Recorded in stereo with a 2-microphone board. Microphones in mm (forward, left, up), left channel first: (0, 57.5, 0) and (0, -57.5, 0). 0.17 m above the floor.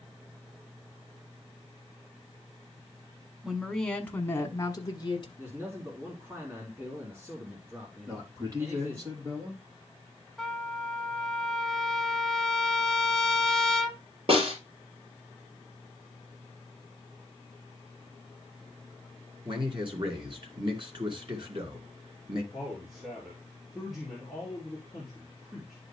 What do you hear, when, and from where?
3.4 s a woman speaking: 5° right (ahead or behind), 1.2 m; by 5.3 s 40° left (ahead or behind), 1.4 m
5.4 s a man speaking: 20° right (ahead or behind), 2 m
8.1 s a man speaking: 30° right (ahead or behind), 4.5 m
10.4 s a trumpet: centre (ahead or behind), 0.8 m
14.3 s a snare drum: 55° right (ahead or behind), 3.5 m
19.4 s a man speaking: 45° right (ahead or behind), 2 m
22.5 s a man speaking: 5° right (ahead or behind), 3 m